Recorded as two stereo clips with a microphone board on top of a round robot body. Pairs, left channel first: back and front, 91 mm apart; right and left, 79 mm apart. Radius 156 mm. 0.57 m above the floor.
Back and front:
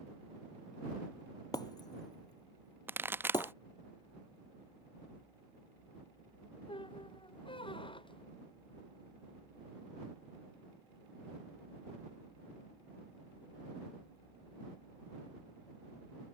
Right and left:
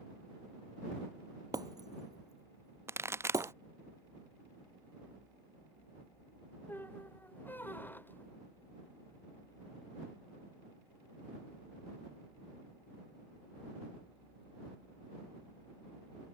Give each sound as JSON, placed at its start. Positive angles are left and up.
{"t": 1.5, "sound": "breaking glass", "azimuth_deg": 135}
{"t": 2.9, "sound": "a pop", "azimuth_deg": 55}
{"t": 6.7, "sound": "a squeak", "azimuth_deg": -155}